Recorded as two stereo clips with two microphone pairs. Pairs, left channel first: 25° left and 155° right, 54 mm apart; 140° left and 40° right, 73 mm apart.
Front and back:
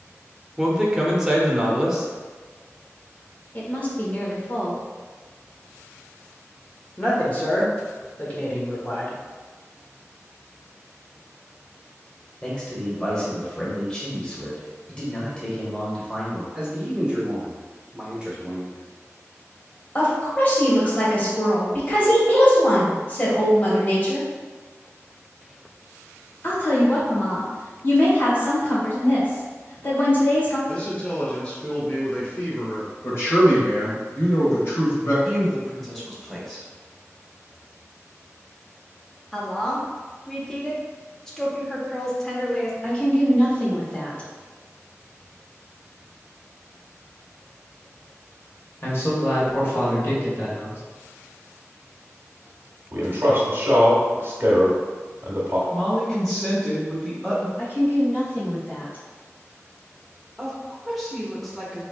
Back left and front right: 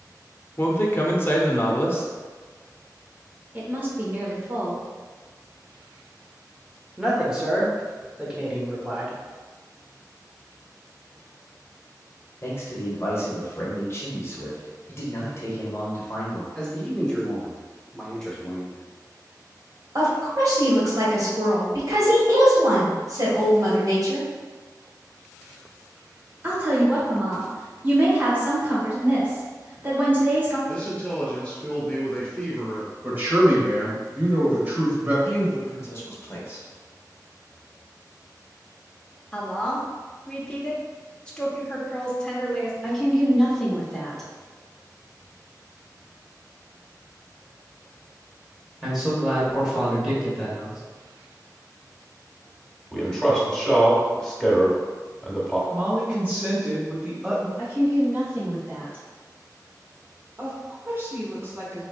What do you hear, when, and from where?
0.6 s a man speaking: 135° left, 0.8 m
3.5 s a woman speaking: 5° right, 1.0 m
7.0 s a man speaking: 25° left, 1.2 m
12.4 s a man speaking: 100° left, 1.3 m
16.6 s a man speaking: 165° right, 1.2 m
19.9 s a woman speaking: 30° right, 1.7 m
26.4 s a woman speaking: 15° left, 1.7 m
30.7 s a man speaking: 80° left, 0.9 m
33.0 s a man speaking: 20° left, 1.9 m
35.2 s a man speaking: 110° left, 1.5 m
39.3 s a woman speaking: 95° left, 0.8 m
42.8 s a woman speaking: 60° left, 1.2 m
48.8 s a man speaking: 40° left, 1.9 m
52.9 s a man speaking: 150° right, 1.2 m
55.7 s a woman speaking: 45° right, 1.2 m
57.6 s a woman speaking: 10° left, 1.8 m
60.4 s a woman speaking: 65° right, 1.2 m